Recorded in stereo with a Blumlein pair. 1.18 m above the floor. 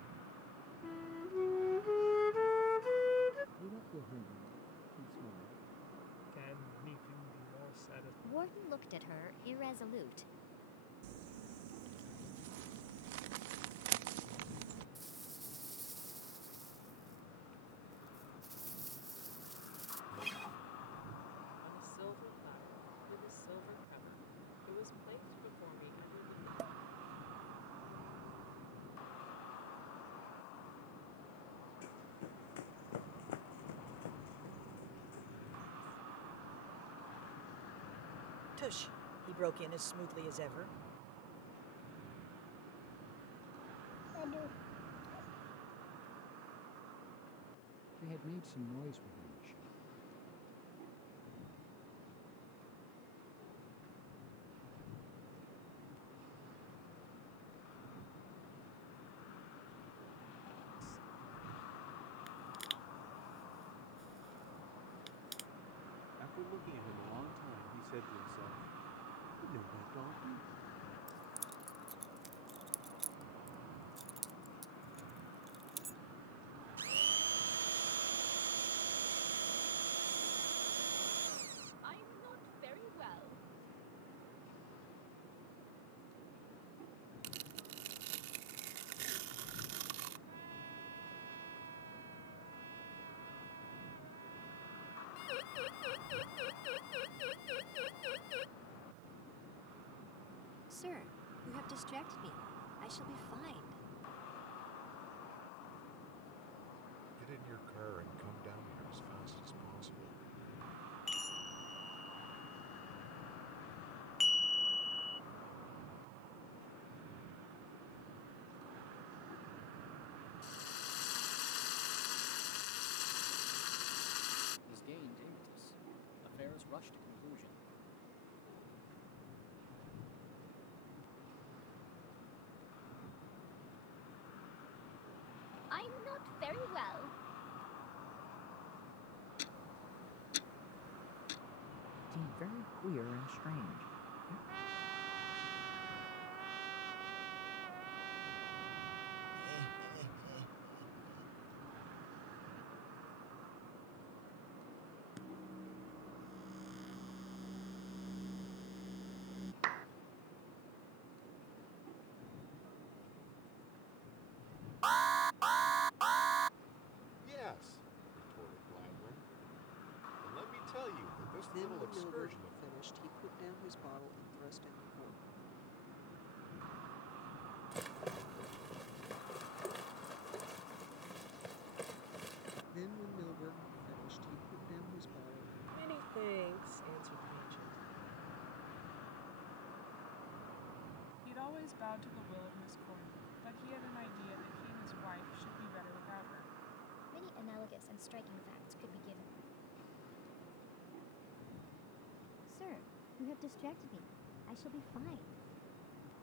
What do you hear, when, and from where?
0.8 s a flute: 10° left
3.5 s a man speaking: 15° right
6.3 s a woman speaking: 35° left
8.2 s a woman speaking: 60° left
11.0 s crumpling: 50° right
14.9 s a rattle: 10° right
20.1 s a guitar: 5° right
21.6 s a woman speaking: 65° left
26.6 s a pop: 30° right
31.8 s running footsteps: 55° left
38.6 s a man speaking: 40° right
43.9 s a child speaking: 35° left
48.0 s a man speaking: 10° left
60.8 s crumpling: 20° left
62.3 s a pop: 10° right
66.2 s a man speaking: 45° right
71.1 s keys jangling: 15° right
76.8 s a blender: 65° right
81.8 s a woman speaking: 55° right
87.2 s tearing paper: 50° right
90.3 s a trumpet: 65° right
95.2 s a siren: 45° left
100.7 s a woman speaking: 10° right
107.2 s a man speaking: 35° right
111.1 s a chime: 5° left
120.4 s a drill: 45° left
124.7 s a man speaking: 50° left
135.7 s a woman speaking: 20° left
139.4 s ticking: 55° left
142.1 s a man speaking: 25° left
144.5 s a trumpet: 35° right
149.3 s laughter: 60° right
155.2 s a microwave: straight ahead
159.6 s a clap: 40° right
164.8 s an alarm: 20° right
167.2 s a man speaking: 10° left
171.5 s a woman speaking: 40° left
177.7 s a rattle: 5° right
182.7 s a woman speaking: 35° left
185.7 s a woman speaking: 55° right
191.2 s a woman speaking: 35° left
197.1 s a woman speaking: 35° left
202.5 s a woman speaking: 30° left